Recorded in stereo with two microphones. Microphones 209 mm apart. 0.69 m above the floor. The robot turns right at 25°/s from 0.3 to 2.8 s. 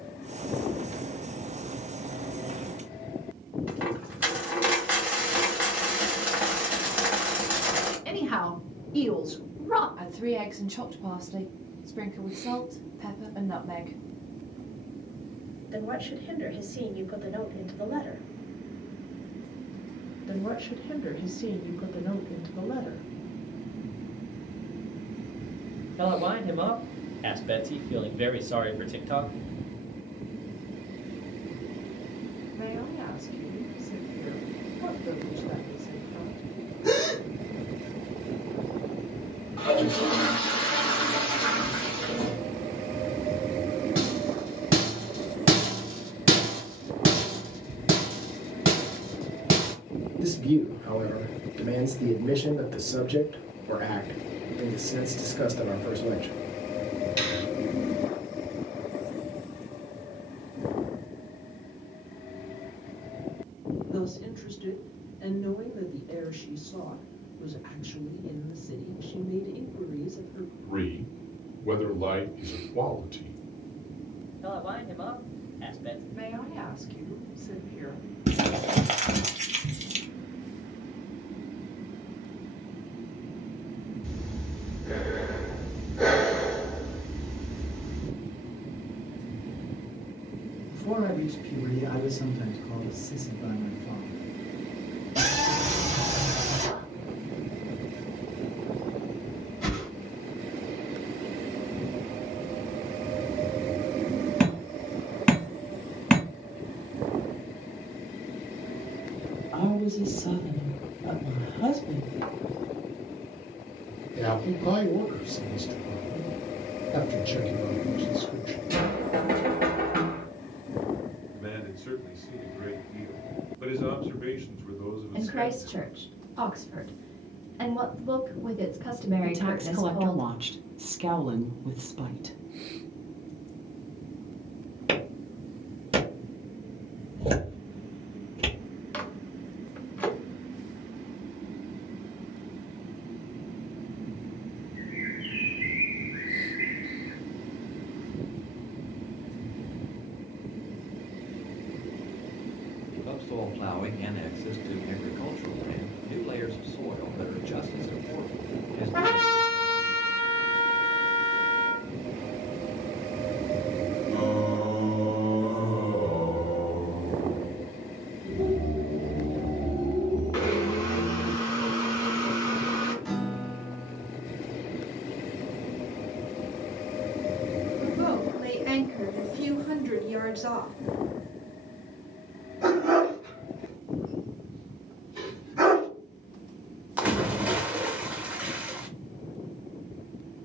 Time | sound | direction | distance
3.7 | a dropped coin | 5° right (ahead or behind) | 1.5 m
8.1 | a woman speaking | 5° left (ahead or behind) | 1.1 m
10.0 | a woman speaking | 15° right (ahead or behind) | 0.6 m
15.7 | a woman speaking | 45° right (ahead or behind) | 1.4 m
20.3 | a woman speaking | 20° left (ahead or behind) | 0.5 m
26.0 | a man speaking | 35° right (ahead or behind) | 0.6 m
32.6 | a woman speaking | 15° left (ahead or behind) | 1.0 m
36.8 | a gasp | 15° left (ahead or behind) | 0.8 m
39.6 | a toilet flushing | 25° left (ahead or behind) | 1.4 m
44.0 | a rattle | 75° right (ahead or behind) | 1.6 m
50.2 | a man speaking | 55° right (ahead or behind) | 1.4 m
57.2 | a finger snap | 20° right (ahead or behind) | 1.8 m
63.9 | a woman speaking | 20° left (ahead or behind) | 1.3 m
70.6 | a man speaking | 40° left (ahead or behind) | 1.8 m
74.4 | a man speaking | 5° left (ahead or behind) | 1.3 m
76.1 | a woman speaking | 5° left (ahead or behind) | 1.4 m
78.3 | crumpling | 35° right (ahead or behind) | 0.5 m
84.0 | breathing | 5° left (ahead or behind) | 0.8 m
90.7 | a man speaking | 20° left (ahead or behind) | 0.9 m
95.2 | a scream | 35° right (ahead or behind) | 1.3 m
99.6 | a whoosh | 5° left (ahead or behind) | 1.3 m
104.4 | hammering | 5° left (ahead or behind) | 1.7 m
109.5 | a woman speaking | 25° left (ahead or behind) | 1.5 m
112.2 | a thud | 50° left (ahead or behind) | 1.2 m
114.2 | a man speaking | 25° left (ahead or behind) | 0.7 m
118.7 | knocking | 45° right (ahead or behind) | 0.8 m
121.3 | a man speaking | 5° right (ahead or behind) | 0.9 m
125.1 | a woman speaking | 15° right (ahead or behind) | 1.6 m
129.2 | a woman speaking | 30° right (ahead or behind) | 0.6 m
134.9 | a clap | 25° right (ahead or behind) | 0.8 m
138.9 | a microwave | 5° left (ahead or behind) | 0.5 m
144.8 | a bird | 25° left (ahead or behind) | 1.6 m
153.1 | a man speaking | 35° left (ahead or behind) | 0.6 m
158.9 | a trumpet | 15° right (ahead or behind) | 1.8 m
164.1 | singing | 70° right (ahead or behind) | 1.0 m
170.3 | a blender | 15° left (ahead or behind) | 1.0 m
173.1 | a guitar | centre (ahead or behind) | 0.6 m
177.8 | a woman speaking | 60° right (ahead or behind) | 0.9 m
182.6 | a dog barking | 20° right (ahead or behind) | 1.7 m
187.0 | a splash | 10° right (ahead or behind) | 0.6 m